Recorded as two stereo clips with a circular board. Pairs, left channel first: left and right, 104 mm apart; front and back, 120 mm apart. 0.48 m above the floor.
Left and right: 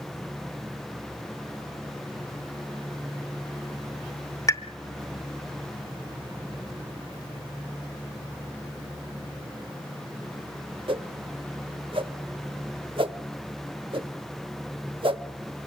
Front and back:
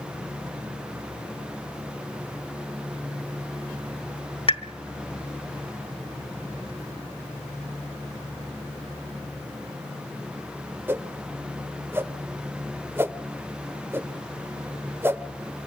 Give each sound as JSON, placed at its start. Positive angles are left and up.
{"t": 4.5, "sound": "a pop", "azimuth_deg": 35, "distance_m": 0.9}
{"t": 10.9, "sound": "a whoosh", "azimuth_deg": -110, "distance_m": 0.8}